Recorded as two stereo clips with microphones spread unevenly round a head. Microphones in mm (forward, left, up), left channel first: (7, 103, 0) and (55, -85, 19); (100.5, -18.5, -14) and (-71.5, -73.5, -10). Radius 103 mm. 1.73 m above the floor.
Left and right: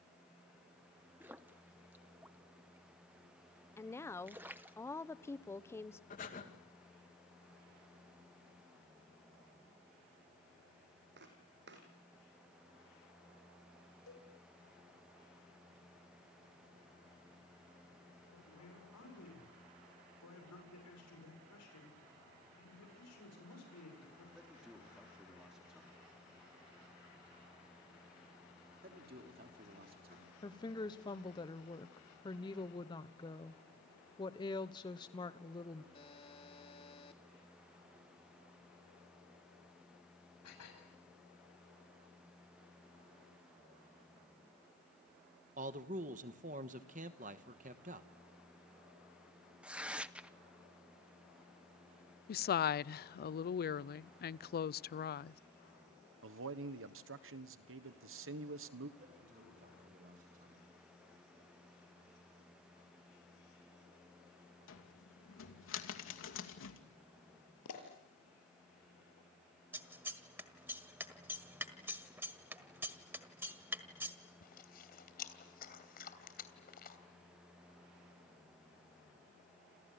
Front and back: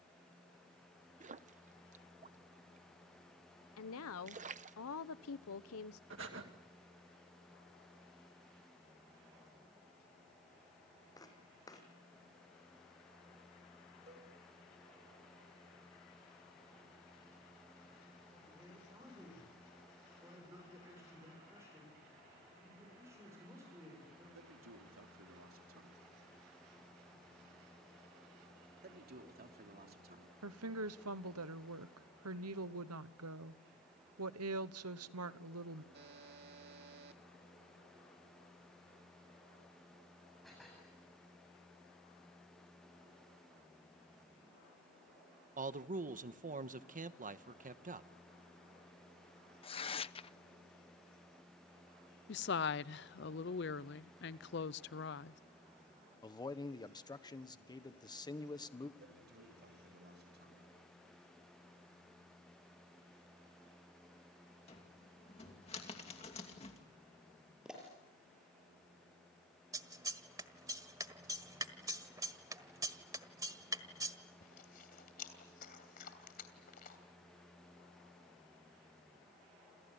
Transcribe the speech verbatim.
And now all the people came. Her fingers fumbled at her work. Her needle would not go. What ailed so smart a little... All the rules and forms of camp life were kept up. She sighed a little wearily and closed her eyes. Avoiding the obstructions gave it the sinuous movement.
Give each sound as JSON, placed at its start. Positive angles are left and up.
{"t": 1.2, "sound": "a splash", "azimuth_deg": -145, "distance_m": 0.8}
{"t": 3.8, "sound": "a woman speaking", "azimuth_deg": 25, "distance_m": 1.0}
{"t": 6.1, "sound": "breathing", "azimuth_deg": 160, "distance_m": 2.5}
{"t": 11.2, "sound": "footsteps", "azimuth_deg": -55, "distance_m": 4.5}
{"t": 14.1, "sound": "a cowbell", "azimuth_deg": 140, "distance_m": 6.5}
{"t": 18.3, "sound": "a man speaking", "azimuth_deg": 120, "distance_m": 7.5}
{"t": 24.4, "sound": "a man speaking", "azimuth_deg": -160, "distance_m": 3.5}
{"t": 28.8, "sound": "a man speaking", "azimuth_deg": -125, "distance_m": 3.0}
{"t": 30.4, "sound": "a woman speaking", "azimuth_deg": 175, "distance_m": 1.1}
{"t": 35.9, "sound": "a buzzer", "azimuth_deg": 170, "distance_m": 1.8}
{"t": 40.4, "sound": "dishes clattering", "azimuth_deg": 105, "distance_m": 9.0}
{"t": 45.6, "sound": "a man speaking", "azimuth_deg": -125, "distance_m": 1.2}
{"t": 49.6, "sound": "tearing paper", "azimuth_deg": -5, "distance_m": 0.6}
{"t": 52.3, "sound": "a woman speaking", "azimuth_deg": 60, "distance_m": 0.6}
{"t": 56.2, "sound": "a man speaking", "azimuth_deg": -50, "distance_m": 1.4}
{"t": 59.0, "sound": "a man speaking", "azimuth_deg": -130, "distance_m": 8.5}
{"t": 64.7, "sound": "a cupboard door", "azimuth_deg": 80, "distance_m": 2.5}
{"t": 67.7, "sound": "a pop", "azimuth_deg": 110, "distance_m": 5.5}
{"t": 69.7, "sound": "scissors", "azimuth_deg": -125, "distance_m": 1.6}
{"t": 74.4, "sound": "chewing", "azimuth_deg": 60, "distance_m": 3.0}